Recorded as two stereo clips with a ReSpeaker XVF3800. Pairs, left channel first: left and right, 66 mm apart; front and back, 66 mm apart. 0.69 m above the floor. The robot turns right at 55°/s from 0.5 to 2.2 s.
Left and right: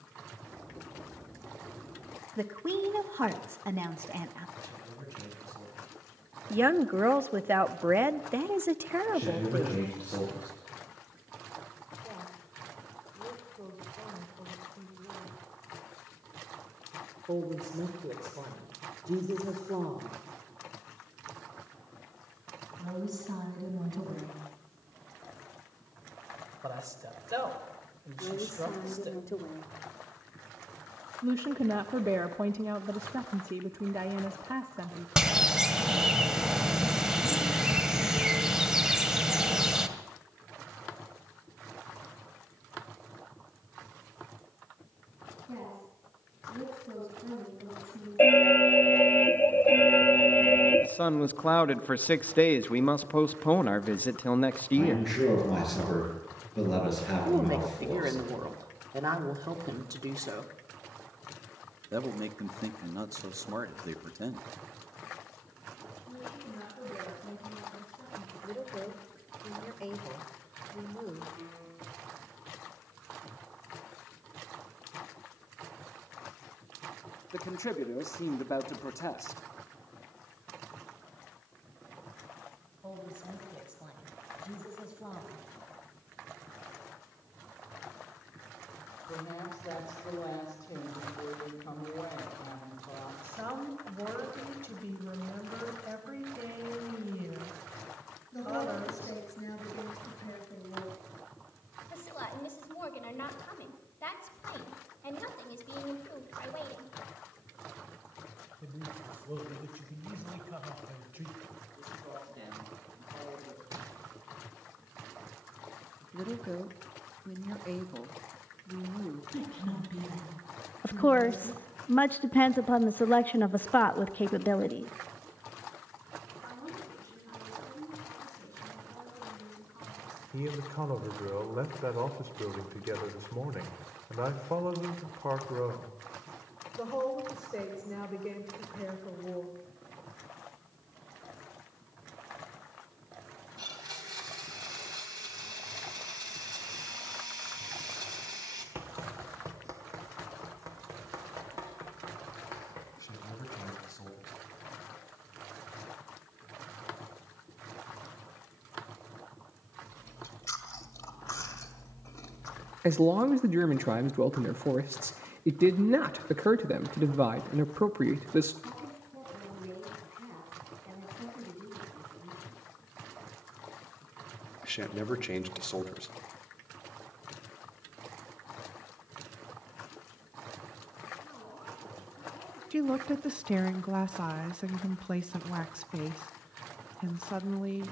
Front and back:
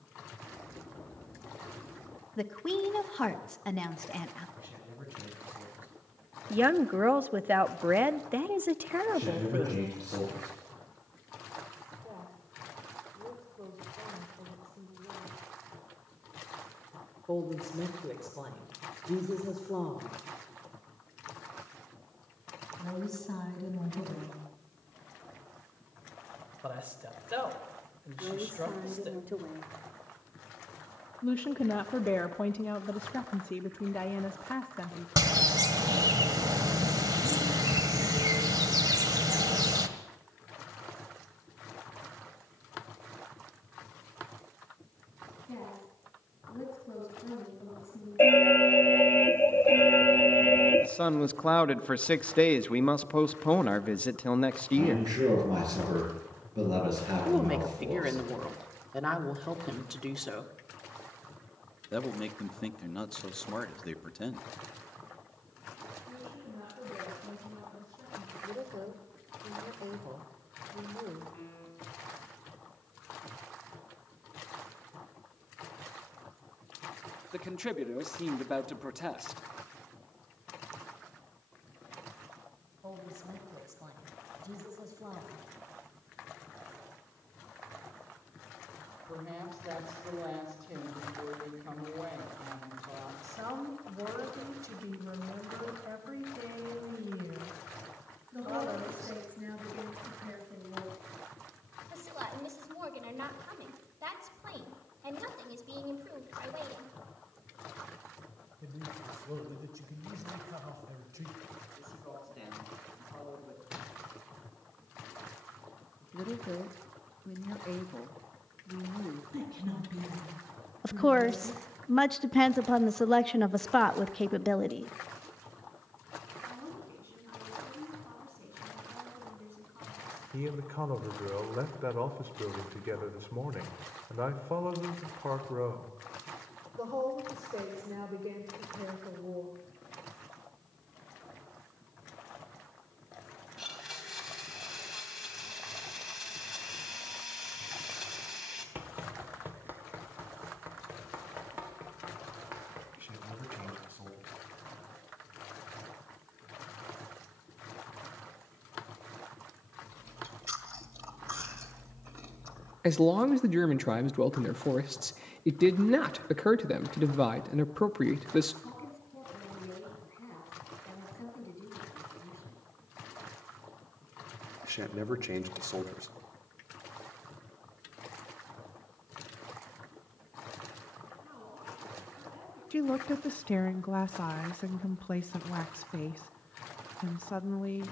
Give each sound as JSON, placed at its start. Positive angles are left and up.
{"t": 2.4, "sound": "a woman speaking", "azimuth_deg": -75, "distance_m": 1.2}
{"t": 4.6, "sound": "a man speaking", "azimuth_deg": -120, "distance_m": 7.0}
{"t": 6.5, "sound": "a woman speaking", "azimuth_deg": -130, "distance_m": 0.7}
{"t": 9.1, "sound": "a man speaking", "azimuth_deg": -155, "distance_m": 7.5}
{"t": 12.0, "sound": "a woman speaking", "azimuth_deg": -150, "distance_m": 3.0}
{"t": 17.3, "sound": "a woman speaking", "azimuth_deg": -95, "distance_m": 2.5}
{"t": 22.8, "sound": "a woman speaking", "azimuth_deg": -85, "distance_m": 5.5}
{"t": 26.6, "sound": "a man speaking", "azimuth_deg": -115, "distance_m": 3.0}
{"t": 28.2, "sound": "a woman speaking", "azimuth_deg": 125, "distance_m": 1.9}
{"t": 31.2, "sound": "a woman speaking", "azimuth_deg": -65, "distance_m": 0.9}
{"t": 35.2, "sound": "a bird", "azimuth_deg": -170, "distance_m": 1.5}
{"t": 45.5, "sound": "a woman speaking", "azimuth_deg": -50, "distance_m": 8.5}
{"t": 48.2, "sound": "an alarm", "azimuth_deg": 40, "distance_m": 0.6}
{"t": 50.8, "sound": "a man speaking", "azimuth_deg": 50, "distance_m": 0.5}
{"t": 54.8, "sound": "a man speaking", "azimuth_deg": 180, "distance_m": 9.5}
{"t": 57.2, "sound": "a woman speaking", "azimuth_deg": -100, "distance_m": 2.0}
{"t": 61.9, "sound": "a man speaking", "azimuth_deg": -80, "distance_m": 1.0}
{"t": 66.1, "sound": "a woman speaking", "azimuth_deg": -175, "distance_m": 9.5}
{"t": 68.4, "sound": "a woman speaking", "azimuth_deg": -170, "distance_m": 3.0}
{"t": 71.3, "sound": "a piano", "azimuth_deg": -65, "distance_m": 5.5}
{"t": 77.3, "sound": "a man speaking", "azimuth_deg": 100, "distance_m": 1.0}
{"t": 82.8, "sound": "a woman speaking", "azimuth_deg": -160, "distance_m": 4.0}
{"t": 89.1, "sound": "a woman speaking", "azimuth_deg": 135, "distance_m": 3.0}
{"t": 93.2, "sound": "a woman speaking", "azimuth_deg": -150, "distance_m": 4.0}
{"t": 98.3, "sound": "a woman speaking", "azimuth_deg": 125, "distance_m": 5.5}
{"t": 101.9, "sound": "a woman speaking", "azimuth_deg": 145, "distance_m": 3.0}
{"t": 108.6, "sound": "a man speaking", "azimuth_deg": -150, "distance_m": 3.0}
{"t": 111.8, "sound": "a man speaking", "azimuth_deg": -95, "distance_m": 8.0}
{"t": 113.7, "sound": "a splash", "azimuth_deg": -105, "distance_m": 2.5}
{"t": 116.1, "sound": "a woman speaking", "azimuth_deg": 5, "distance_m": 1.1}
{"t": 119.3, "sound": "a woman speaking", "azimuth_deg": 165, "distance_m": 8.0}
{"t": 120.8, "sound": "a woman speaking", "azimuth_deg": 75, "distance_m": 0.6}
{"t": 126.4, "sound": "a woman speaking", "azimuth_deg": -125, "distance_m": 8.0}
{"t": 130.3, "sound": "a man speaking", "azimuth_deg": -130, "distance_m": 2.0}
{"t": 136.8, "sound": "a woman speaking", "azimuth_deg": -170, "distance_m": 2.5}
{"t": 143.6, "sound": "a blender", "azimuth_deg": -95, "distance_m": 4.0}
{"t": 148.8, "sound": "running footsteps", "azimuth_deg": -130, "distance_m": 1.1}
{"t": 152.9, "sound": "a man speaking", "azimuth_deg": 125, "distance_m": 4.5}
{"t": 159.9, "sound": "chewing", "azimuth_deg": 135, "distance_m": 2.0}
{"t": 162.8, "sound": "a man speaking", "azimuth_deg": -100, "distance_m": 0.6}
{"t": 168.6, "sound": "a woman speaking", "azimuth_deg": -45, "distance_m": 7.0}
{"t": 174.6, "sound": "a man speaking", "azimuth_deg": 170, "distance_m": 1.5}
{"t": 181.2, "sound": "a woman speaking", "azimuth_deg": 165, "distance_m": 7.5}
{"t": 182.7, "sound": "a woman speaking", "azimuth_deg": -30, "distance_m": 0.6}